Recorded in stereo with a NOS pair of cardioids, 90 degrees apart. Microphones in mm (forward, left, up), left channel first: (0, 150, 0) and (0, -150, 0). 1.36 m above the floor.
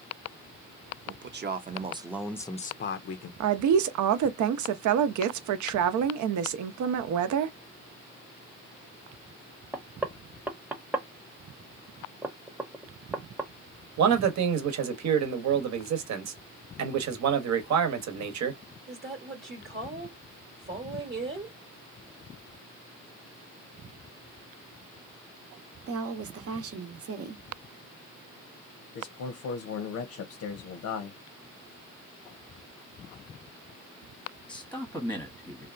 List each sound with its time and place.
1.1 s a man speaking: 40° right, 0.9 m; by 3.3 s 60° left, 0.6 m
3.4 s a woman speaking: 65° right, 0.7 m
9.7 s knocking: 5° right, 0.8 m
14.0 s a man speaking: 60° right, 0.9 m
18.9 s a woman speaking: 30° right, 1.0 m
25.9 s a woman speaking: 50° right, 0.8 m
28.9 s a man speaking: 60° left, 0.8 m
34.5 s a man speaking: 5° left, 0.8 m